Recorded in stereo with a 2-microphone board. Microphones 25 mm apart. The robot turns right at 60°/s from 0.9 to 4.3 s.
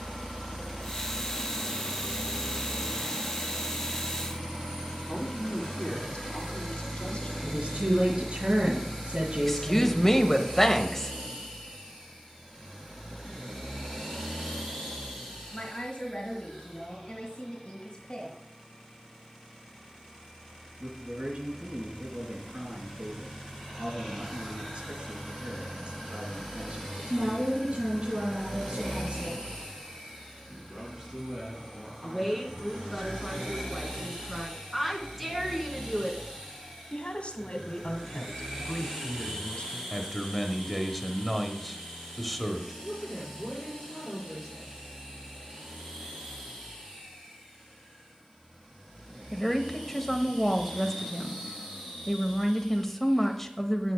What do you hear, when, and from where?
5.1 s a man speaking: 50° left (ahead or behind), 3 m
7.4 s a woman speaking: 50° right (ahead or behind), 4 m
9.4 s a woman speaking: 15° left (ahead or behind), 1.0 m
15.5 s a woman speaking: 45° left (ahead or behind), 4 m
20.8 s a man speaking: 50° right (ahead or behind), 3.5 m
27.1 s a woman speaking: 50° right (ahead or behind), 3 m
30.5 s a man speaking: 15° right (ahead or behind), 3.5 m
32.0 s a woman speaking: 5° right (ahead or behind), 2.5 m
36.9 s a woman speaking: 55° left (ahead or behind), 1.7 m
39.9 s a man speaking: centre (ahead or behind), 0.9 m
42.8 s a woman speaking: 30° left (ahead or behind), 5 m
49.3 s a woman speaking: 10° left (ahead or behind), 1.0 m